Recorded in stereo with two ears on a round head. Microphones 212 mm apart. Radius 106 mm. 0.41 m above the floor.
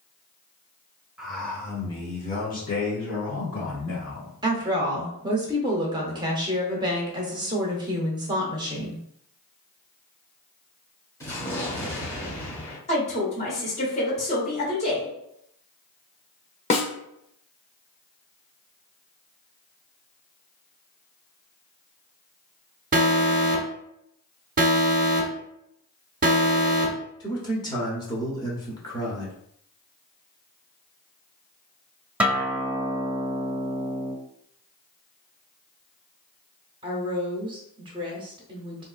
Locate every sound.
1.2 s a man speaking: 5° right (ahead or behind), 0.9 m; by 4.4 s 55° left (ahead or behind), 1.8 m
4.4 s a woman speaking: 20° right (ahead or behind), 0.7 m
11.2 s an explosion: 10° left (ahead or behind), 1.1 m
12.9 s a woman speaking: 30° left (ahead or behind), 1.3 m
16.7 s a snare drum: 25° left (ahead or behind), 0.7 m
22.9 s an alarm: 35° right (ahead or behind), 0.7 m
27.2 s a man speaking: 20° left (ahead or behind), 1.0 m
32.2 s a guitar: 5° right (ahead or behind), 0.6 m
36.8 s a woman speaking: 20° right (ahead or behind), 0.8 m